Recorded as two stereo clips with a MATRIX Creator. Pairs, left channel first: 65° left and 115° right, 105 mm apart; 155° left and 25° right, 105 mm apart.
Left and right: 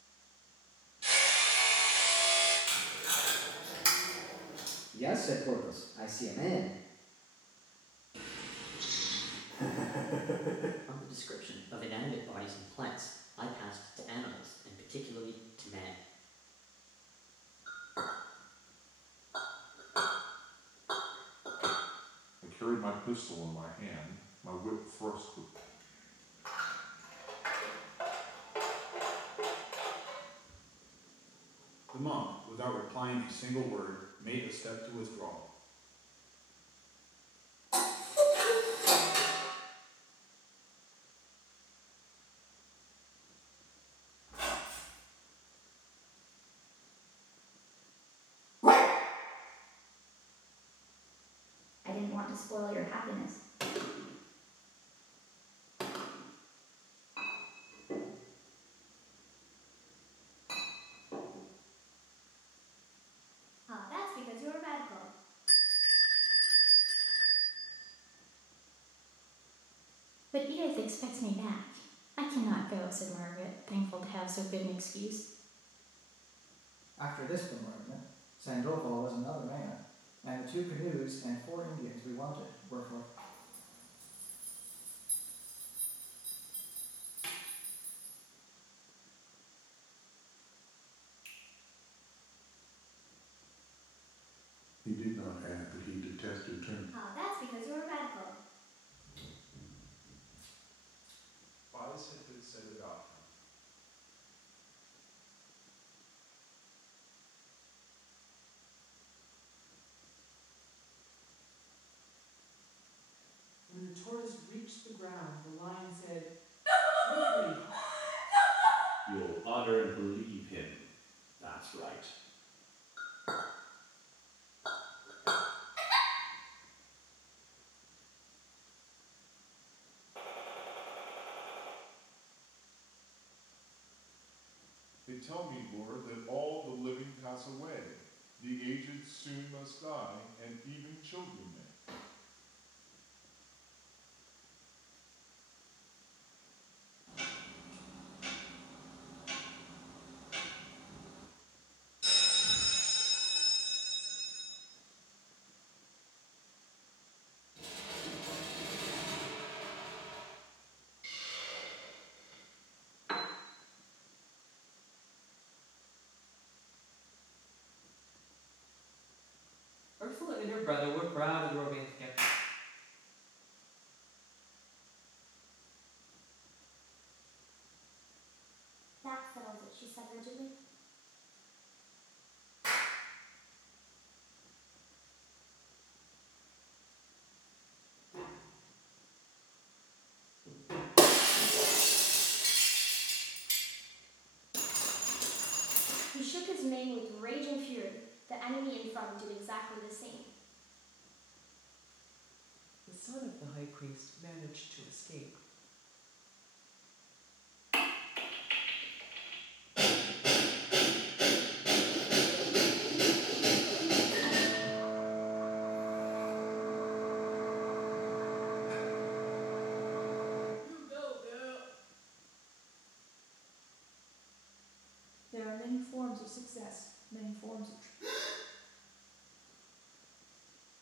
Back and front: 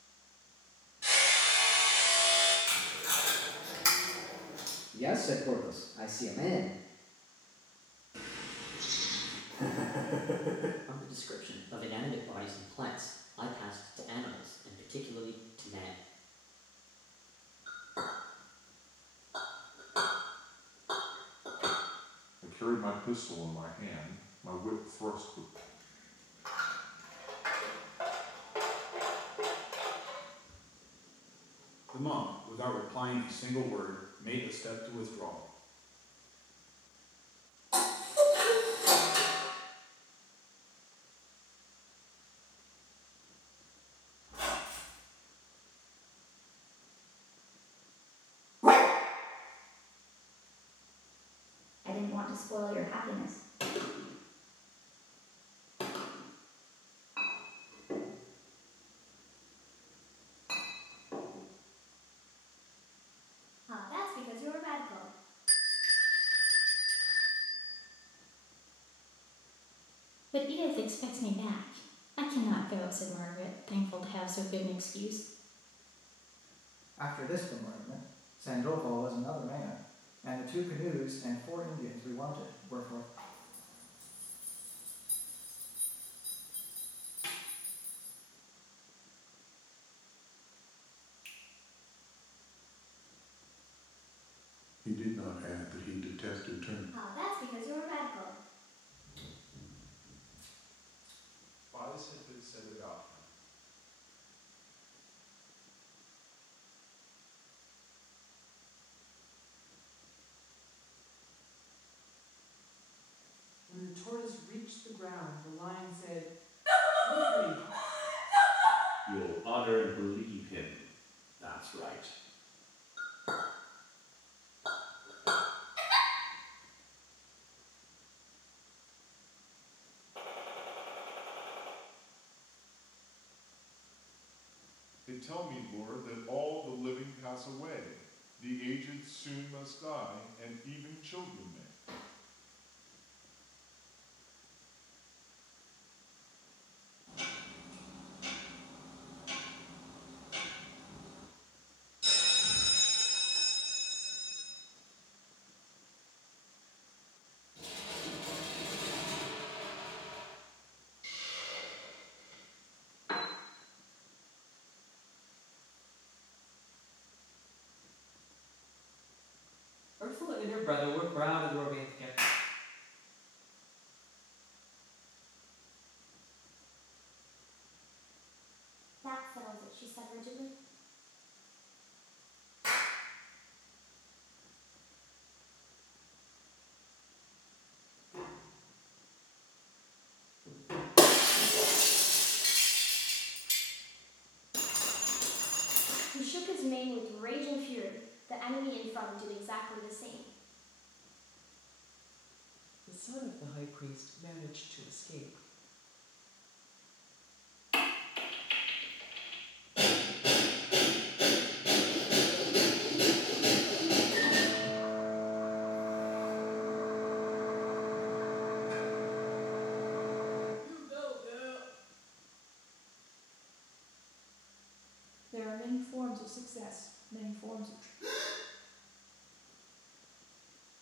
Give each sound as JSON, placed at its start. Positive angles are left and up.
{"t": 1.0, "sound": "hammering", "azimuth_deg": -90, "distance_m": 0.8}
{"t": 2.7, "sound": "tape being pulled", "azimuth_deg": -85, "distance_m": 1.0}
{"t": 4.9, "sound": "a man speaking", "azimuth_deg": 5, "distance_m": 1.8}
{"t": 8.1, "sound": "a bird", "azimuth_deg": -80, "distance_m": 0.6}
{"t": 9.5, "sound": "laughter", "azimuth_deg": 15, "distance_m": 0.8}
{"t": 10.9, "sound": "a man speaking", "azimuth_deg": -35, "distance_m": 1.1}
{"t": 17.7, "sound": "a clink", "azimuth_deg": 0, "distance_m": 1.3}
{"t": 22.4, "sound": "a man speaking", "azimuth_deg": 125, "distance_m": 0.8}
{"t": 25.6, "sound": "a dropped coin", "azimuth_deg": 10, "distance_m": 0.7}
{"t": 31.9, "sound": "a man speaking", "azimuth_deg": -155, "distance_m": 0.7}
{"t": 37.7, "sound": "a chime", "azimuth_deg": 15, "distance_m": 1.3}
{"t": 44.3, "sound": "a squeak", "azimuth_deg": -10, "distance_m": 1.2}
{"t": 48.6, "sound": "a dog barking", "azimuth_deg": 40, "distance_m": 0.8}
{"t": 51.8, "sound": "a woman speaking", "azimuth_deg": -5, "distance_m": 1.7}
{"t": 53.6, "sound": "a gunshot", "azimuth_deg": 160, "distance_m": 0.5}
{"t": 57.2, "sound": "a clink", "azimuth_deg": 75, "distance_m": 0.8}
{"t": 63.7, "sound": "a woman speaking", "azimuth_deg": -35, "distance_m": 0.8}
{"t": 65.5, "sound": "a bell", "azimuth_deg": 15, "distance_m": 1.2}
{"t": 70.3, "sound": "a woman speaking", "azimuth_deg": 180, "distance_m": 0.6}
{"t": 77.0, "sound": "a man speaking", "azimuth_deg": 85, "distance_m": 1.3}
{"t": 83.2, "sound": "a zipper", "azimuth_deg": -145, "distance_m": 1.0}
{"t": 87.2, "sound": "a snare drum", "azimuth_deg": 155, "distance_m": 0.7}
{"t": 91.2, "sound": "a finger snap", "azimuth_deg": -110, "distance_m": 1.0}
{"t": 94.8, "sound": "a man speaking", "azimuth_deg": 65, "distance_m": 0.7}
{"t": 96.9, "sound": "a woman speaking", "azimuth_deg": -45, "distance_m": 1.0}
{"t": 98.9, "sound": "chewing", "azimuth_deg": -40, "distance_m": 1.5}
{"t": 101.7, "sound": "a man speaking", "azimuth_deg": 10, "distance_m": 1.3}
{"t": 113.7, "sound": "a woman speaking", "azimuth_deg": 80, "distance_m": 1.0}
{"t": 116.7, "sound": "a scream", "azimuth_deg": 25, "distance_m": 1.2}
{"t": 119.1, "sound": "a man speaking", "azimuth_deg": -85, "distance_m": 1.4}
{"t": 123.0, "sound": "a clink", "azimuth_deg": -10, "distance_m": 0.7}
{"t": 125.8, "sound": "a giggle", "azimuth_deg": 0, "distance_m": 1.8}
{"t": 130.2, "sound": "a gunshot", "azimuth_deg": 0, "distance_m": 1.1}
{"t": 135.1, "sound": "a man speaking", "azimuth_deg": -110, "distance_m": 0.6}
{"t": 141.9, "sound": "a drawer", "azimuth_deg": -20, "distance_m": 1.5}
{"t": 147.1, "sound": "ticking", "azimuth_deg": -10, "distance_m": 0.9}
{"t": 152.0, "sound": "a bell", "azimuth_deg": -5, "distance_m": 1.9}
{"t": 157.6, "sound": "dishes clattering", "azimuth_deg": -30, "distance_m": 1.6}
{"t": 161.0, "sound": "a hiss", "azimuth_deg": -40, "distance_m": 1.7}
{"t": 163.1, "sound": "a piano", "azimuth_deg": 165, "distance_m": 0.5}
{"t": 170.0, "sound": "a man speaking", "azimuth_deg": -25, "distance_m": 1.8}
{"t": 172.2, "sound": "a clap", "azimuth_deg": -135, "distance_m": 0.9}
{"t": 179.0, "sound": "a woman speaking", "azimuth_deg": -65, "distance_m": 1.8}
{"t": 182.6, "sound": "a clap", "azimuth_deg": -60, "distance_m": 1.4}
{"t": 188.1, "sound": "tapping", "azimuth_deg": 100, "distance_m": 0.6}
{"t": 191.0, "sound": "breaking glass", "azimuth_deg": -160, "distance_m": 1.1}
{"t": 194.5, "sound": "dripping", "azimuth_deg": 105, "distance_m": 0.8}
{"t": 196.1, "sound": "a woman speaking", "azimuth_deg": -155, "distance_m": 0.6}
{"t": 202.9, "sound": "a woman speaking", "azimuth_deg": 175, "distance_m": 0.6}
{"t": 207.7, "sound": "a crack", "azimuth_deg": -175, "distance_m": 0.6}
{"t": 209.8, "sound": "breathing", "azimuth_deg": 150, "distance_m": 0.6}
{"t": 214.1, "sound": "a microwave", "azimuth_deg": -25, "distance_m": 1.8}
{"t": 220.6, "sound": "a child speaking", "azimuth_deg": -10, "distance_m": 1.3}
{"t": 225.3, "sound": "a woman speaking", "azimuth_deg": 20, "distance_m": 0.7}
{"t": 228.0, "sound": "a gasp", "azimuth_deg": -40, "distance_m": 1.9}